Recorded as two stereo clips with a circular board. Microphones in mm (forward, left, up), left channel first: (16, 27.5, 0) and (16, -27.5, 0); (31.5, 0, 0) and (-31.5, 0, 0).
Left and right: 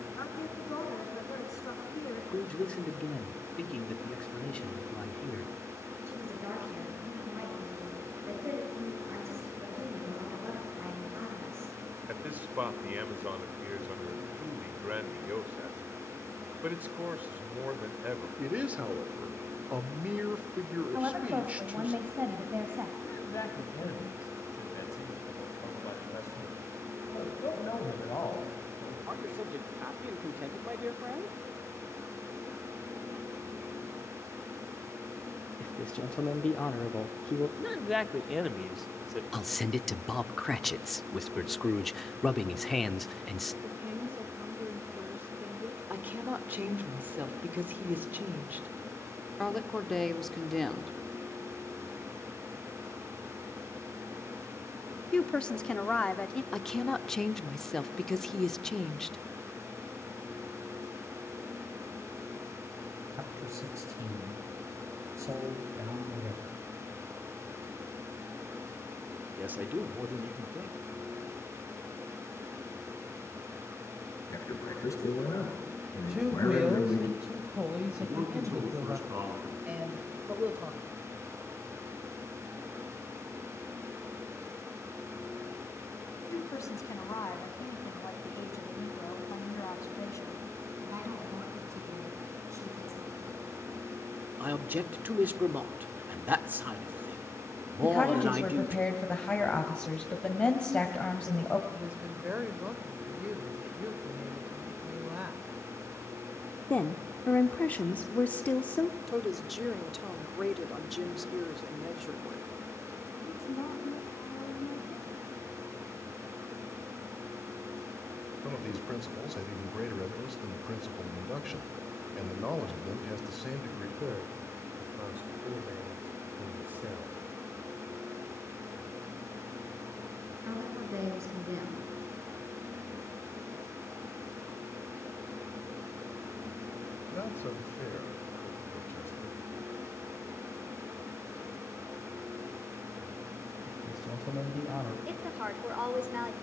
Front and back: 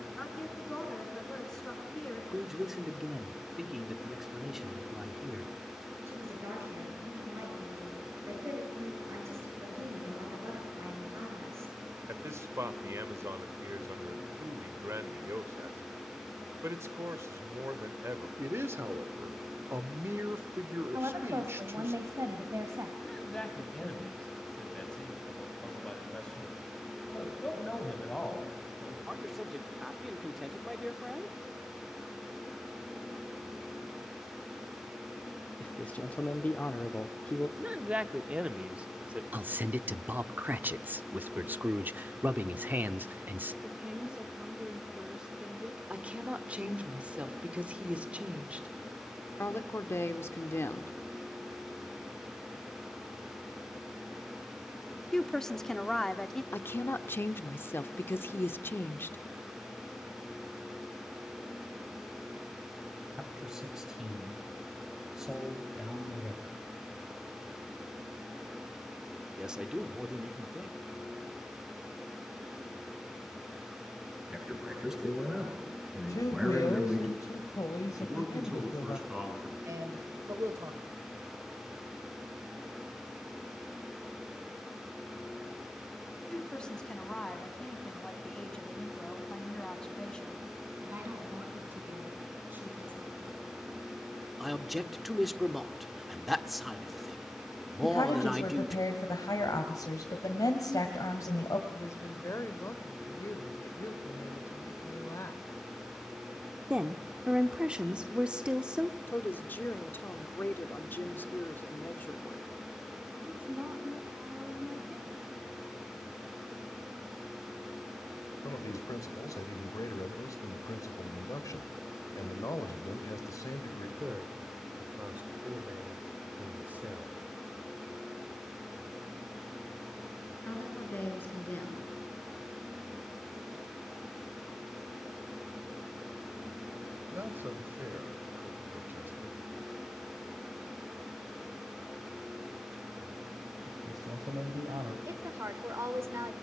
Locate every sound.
0.1 s a woman speaking: 80° left, 6.5 m
2.3 s a man speaking: 105° left, 1.4 m
6.1 s a woman speaking: 135° right, 9 m
12.1 s a man speaking: 145° right, 1.3 m
18.4 s a man speaking: 145° right, 1.3 m
20.9 s a woman speaking: 140° right, 2.5 m
23.0 s a man speaking: 75° left, 3 m
29.1 s a man speaking: 95° right, 0.9 m
35.6 s a man speaking: 40° left, 0.8 m
37.6 s a man speaking: 170° right, 0.7 m
39.3 s a man speaking: 175° left, 0.8 m
43.6 s a woman speaking: 110° right, 1.1 m
45.9 s a woman speaking: 120° right, 1.6 m
49.4 s a woman speaking: 5° left, 1.0 m
55.1 s a woman speaking: 65° left, 1.0 m
56.5 s a woman speaking: 10° left, 0.9 m
63.2 s a man speaking: 100° right, 3 m
69.4 s a man speaking: 110° right, 1.2 m
74.3 s a man speaking: 95° left, 7 m
76.1 s a man speaking: 30° right, 1.9 m
78.0 s a man speaking: 100° right, 4.5 m
79.7 s a man speaking: 155° right, 1.9 m
86.3 s a woman speaking: 75° left, 3.5 m
90.8 s a woman speaking: 120° right, 5 m
94.4 s a man speaking: 90° right, 1.2 m
97.8 s a woman speaking: 20° left, 2 m
101.7 s a woman speaking: 35° right, 1.9 m
106.7 s a woman speaking: 115° left, 0.8 m
109.1 s a woman speaking: 5° right, 1.3 m
113.2 s a woman speaking: 110° left, 5 m
118.4 s a man speaking: 5° right, 2.5 m
124.0 s a man speaking: 125° right, 1.9 m
130.4 s a woman speaking: 65° right, 7 m
137.1 s a man speaking: 125° left, 2.5 m
143.7 s a man speaking: straight behind, 2.5 m
145.1 s a woman speaking: 150° right, 1.9 m